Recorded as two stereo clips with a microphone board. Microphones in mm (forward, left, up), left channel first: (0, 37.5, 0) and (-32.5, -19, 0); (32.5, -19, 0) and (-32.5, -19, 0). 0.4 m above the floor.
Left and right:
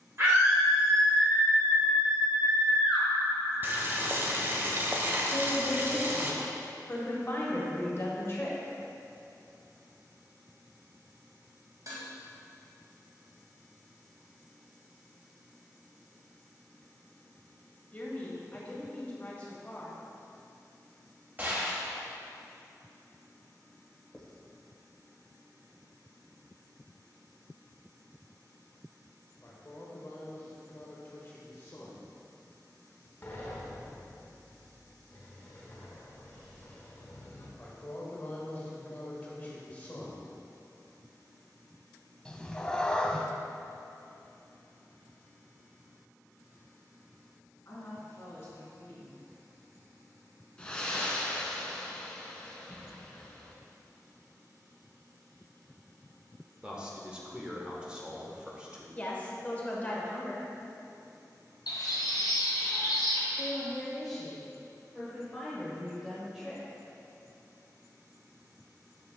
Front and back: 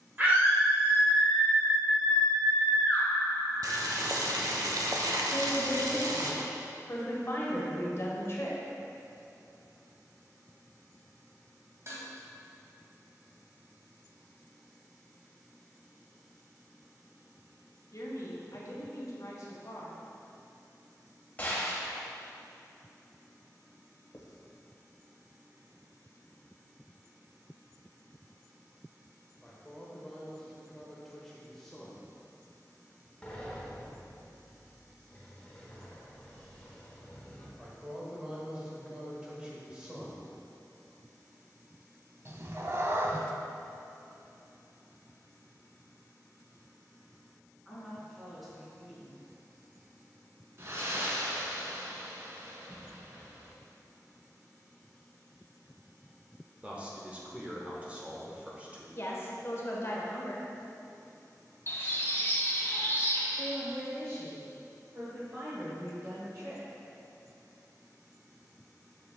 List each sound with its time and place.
0.2 s a scream: 135° right, 1.5 m; by 3.0 s 50° right, 2 m
3.6 s boiling: 175° right, 0.8 m
5.3 s a woman speaking: 30° left, 1.5 m
11.9 s dishes clattering: 140° right, 1.6 m
17.9 s a woman speaking: 5° right, 1.6 m
21.4 s a gunshot: 60° right, 1.6 m
24.1 s writing: 15° right, 1.1 m
29.4 s a man speaking: 85° left, 1.0 m
33.2 s a sliding door: 55° left, 1.2 m
37.6 s a man speaking: 110° left, 1.6 m
42.2 s a cat meowing: 135° left, 0.5 m
47.6 s a woman speaking: 100° left, 2 m
50.6 s breathing: 135° left, 1.0 m
56.6 s a man speaking: 160° right, 1.1 m
59.0 s a woman speaking: 5° left, 1.2 m
61.7 s a bird: 50° left, 1.2 m
63.4 s a woman speaking: 155° left, 1.4 m